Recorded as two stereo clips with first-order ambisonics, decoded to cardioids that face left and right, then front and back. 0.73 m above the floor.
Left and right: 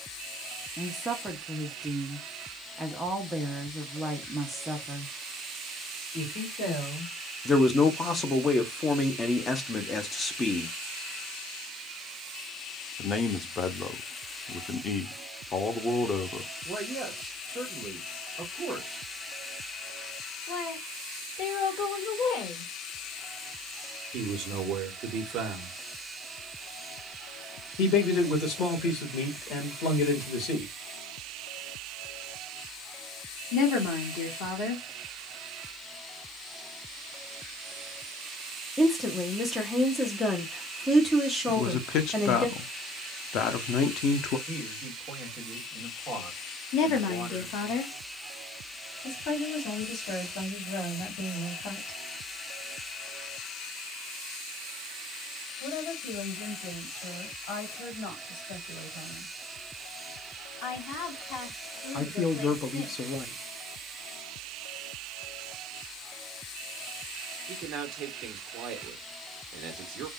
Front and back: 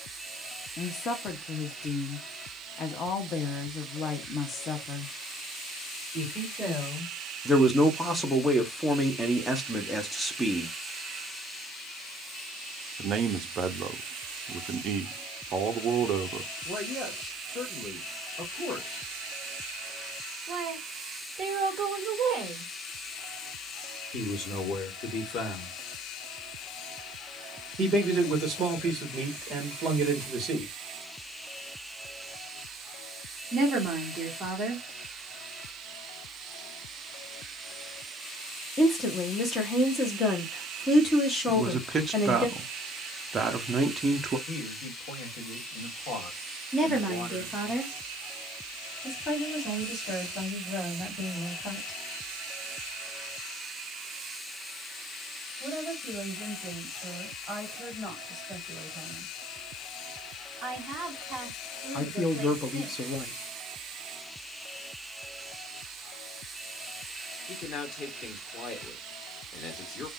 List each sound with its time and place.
0.8 s a woman speaking: 15° right, 0.6 m
6.1 s a woman speaking: 100° left, 2 m
7.5 s a man speaking: 75° left, 0.5 m
13.0 s a man speaking: 140° left, 0.5 m
16.6 s a man speaking: 30° right, 1.0 m
20.5 s a woman speaking: 115° left, 1.7 m
24.1 s a man speaking: 40° right, 1.1 m
27.8 s a man speaking: 120° left, 1.4 m
33.5 s a woman speaking: 105° left, 1.5 m
38.8 s a woman speaking: 25° left, 0.7 m
41.5 s a man speaking: 115° left, 0.6 m
44.5 s a man speaking: 15° left, 1.3 m
46.7 s a woman speaking: 85° left, 1.0 m
49.0 s a woman speaking: 65° left, 1.4 m
55.6 s a woman speaking: 95° left, 2 m
60.6 s a woman speaking: 105° left, 1.4 m
61.9 s a man speaking: 60° left, 0.6 m
67.5 s a man speaking: 50° right, 1.1 m